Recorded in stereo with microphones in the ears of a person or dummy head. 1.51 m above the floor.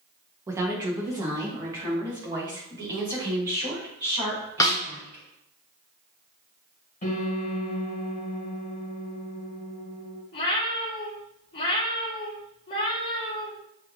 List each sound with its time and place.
0.5 s a woman speaking: 15° right (ahead or behind), 1.5 m; by 5.2 s 20° right (ahead or behind), 5 m
4.6 s a snare drum: 15° left (ahead or behind), 1.0 m
7.0 s a piano: 35° left (ahead or behind), 1.6 m
10.3 s a cat meowing: 30° left (ahead or behind), 1.1 m